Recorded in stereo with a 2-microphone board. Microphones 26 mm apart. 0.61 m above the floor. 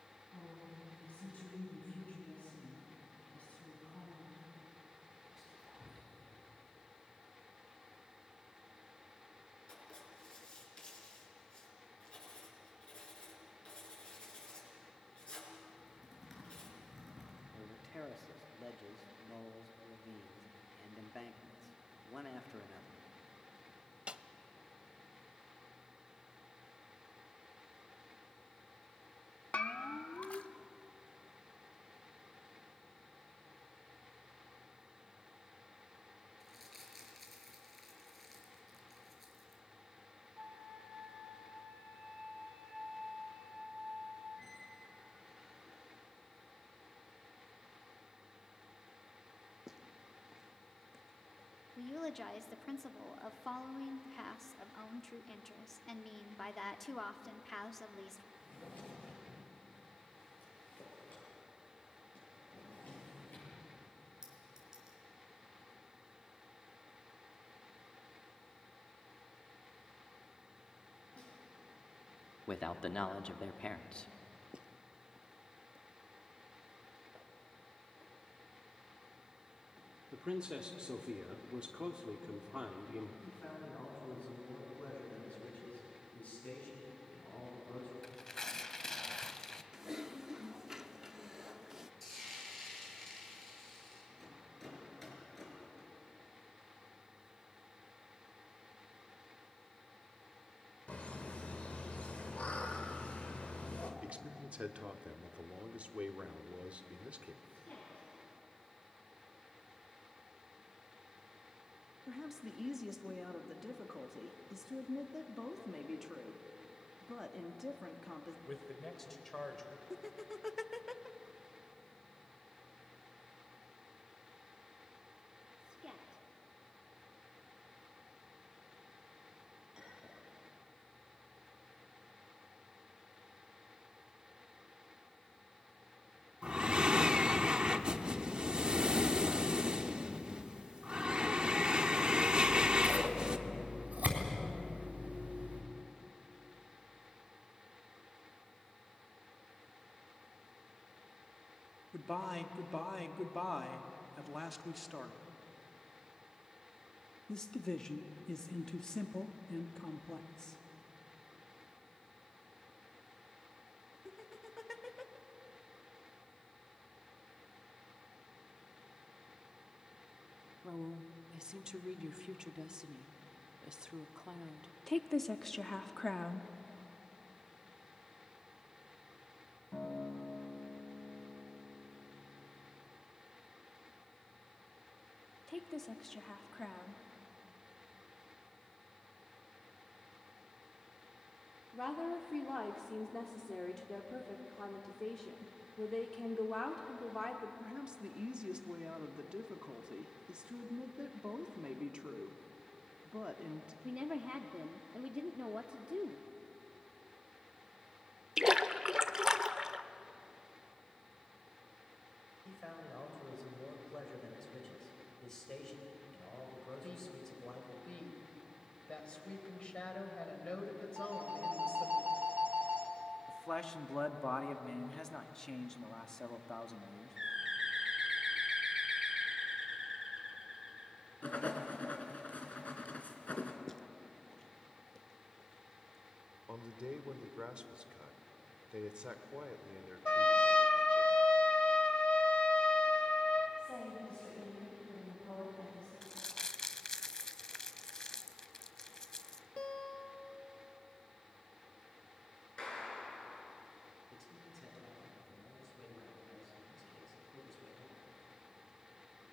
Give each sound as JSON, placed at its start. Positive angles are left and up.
{"t": 0.3, "sound": "a woman speaking", "side_deg": 65, "distance_m": 4.5}
{"t": 5.3, "sound": "whispering", "side_deg": 0, "distance_m": 4.5}
{"t": 9.7, "sound": "writing", "side_deg": 45, "distance_m": 6.0}
{"t": 15.7, "sound": "typing on a keyboard", "side_deg": 0, "distance_m": 7.0}
{"t": 17.5, "sound": "a man speaking", "side_deg": 5, "distance_m": 1.3}
{"t": 24.1, "sound": "a snare drum", "side_deg": -50, "distance_m": 0.6}
{"t": 29.5, "sound": "a bell", "side_deg": 60, "distance_m": 0.9}
{"t": 36.4, "sound": "crumpling", "side_deg": 0, "distance_m": 4.5}
{"t": 40.4, "sound": "a flute", "side_deg": -55, "distance_m": 2.5}
{"t": 44.4, "sound": "a squeak", "side_deg": 5, "distance_m": 5.5}
{"t": 49.7, "sound": "footsteps", "side_deg": -10, "distance_m": 1.6}
{"t": 51.8, "sound": "a woman speaking", "side_deg": 10, "distance_m": 0.9}
{"t": 58.4, "sound": "a drawer", "side_deg": 85, "distance_m": 9.0}
{"t": 64.2, "sound": "a clink", "side_deg": -20, "distance_m": 4.0}
{"t": 71.2, "sound": "a snare drum", "side_deg": 65, "distance_m": 5.0}
{"t": 72.5, "sound": "a man speaking", "side_deg": 40, "distance_m": 0.8}
{"t": 74.5, "sound": "footsteps", "side_deg": -35, "distance_m": 0.8}
{"t": 80.1, "sound": "a man speaking", "side_deg": -40, "distance_m": 1.2}
{"t": 83.2, "sound": "a man speaking", "side_deg": 70, "distance_m": 7.0}
{"t": 88.0, "sound": "tearing paper", "side_deg": 25, "distance_m": 1.0}
{"t": 89.7, "sound": "typing on a keyboard", "side_deg": -20, "distance_m": 0.8}
{"t": 92.0, "sound": "frying", "side_deg": 5, "distance_m": 9.5}
{"t": 94.1, "sound": "a rattle", "side_deg": 10, "distance_m": 5.5}
{"t": 100.9, "sound": "laughter", "side_deg": 70, "distance_m": 2.5}
{"t": 104.0, "sound": "a man speaking", "side_deg": -60, "distance_m": 1.2}
{"t": 107.4, "sound": "a woman speaking", "side_deg": 80, "distance_m": 5.0}
{"t": 112.1, "sound": "a woman speaking", "side_deg": -10, "distance_m": 1.2}
{"t": 118.5, "sound": "a man speaking", "side_deg": 15, "distance_m": 3.0}
{"t": 119.9, "sound": "laughter", "side_deg": -5, "distance_m": 0.8}
{"t": 125.6, "sound": "a woman speaking", "side_deg": -40, "distance_m": 1.1}
{"t": 129.8, "sound": "a clink", "side_deg": -30, "distance_m": 8.5}
{"t": 136.4, "sound": "breathing", "side_deg": -40, "distance_m": 0.9}
{"t": 142.4, "sound": "scissors", "side_deg": -80, "distance_m": 3.5}
{"t": 151.9, "sound": "a man speaking", "side_deg": -5, "distance_m": 1.3}
{"t": 157.3, "sound": "a man speaking", "side_deg": 25, "distance_m": 0.9}
{"t": 164.1, "sound": "laughter", "side_deg": 0, "distance_m": 1.0}
{"t": 170.6, "sound": "a woman speaking", "side_deg": -30, "distance_m": 1.0}
{"t": 174.9, "sound": "a woman speaking", "side_deg": 10, "distance_m": 0.7}
{"t": 179.7, "sound": "a guitar", "side_deg": 30, "distance_m": 4.0}
{"t": 185.5, "sound": "a woman speaking", "side_deg": 15, "distance_m": 1.3}
{"t": 191.7, "sound": "a woman speaking", "side_deg": 20, "distance_m": 1.1}
{"t": 197.6, "sound": "a woman speaking", "side_deg": -45, "distance_m": 1.1}
{"t": 203.8, "sound": "a woman speaking", "side_deg": -45, "distance_m": 0.9}
{"t": 208.4, "sound": "a splash", "side_deg": -25, "distance_m": 0.7}
{"t": 212.4, "sound": "a man speaking", "side_deg": 20, "distance_m": 3.5}
{"t": 216.8, "sound": "a woman speaking", "side_deg": 45, "distance_m": 3.0}
{"t": 221.0, "sound": "a phone ringing", "side_deg": -80, "distance_m": 2.5}
{"t": 223.3, "sound": "a man speaking", "side_deg": 25, "distance_m": 1.1}
{"t": 227.2, "sound": "a bird", "side_deg": -30, "distance_m": 2.5}
{"t": 231.2, "sound": "writing", "side_deg": 80, "distance_m": 1.9}
{"t": 233.7, "sound": "footsteps", "side_deg": 15, "distance_m": 0.5}
{"t": 236.5, "sound": "a man speaking", "side_deg": -45, "distance_m": 1.5}
{"t": 240.1, "sound": "a trumpet", "side_deg": 55, "distance_m": 1.2}
{"t": 243.6, "sound": "a woman speaking", "side_deg": 45, "distance_m": 3.5}
{"t": 246.0, "sound": "crumpling", "side_deg": 25, "distance_m": 0.7}
{"t": 249.6, "sound": "a guitar", "side_deg": 45, "distance_m": 1.8}
{"t": 252.6, "sound": "a clap", "side_deg": 35, "distance_m": 7.5}
{"t": 254.1, "sound": "a man speaking", "side_deg": 10, "distance_m": 6.0}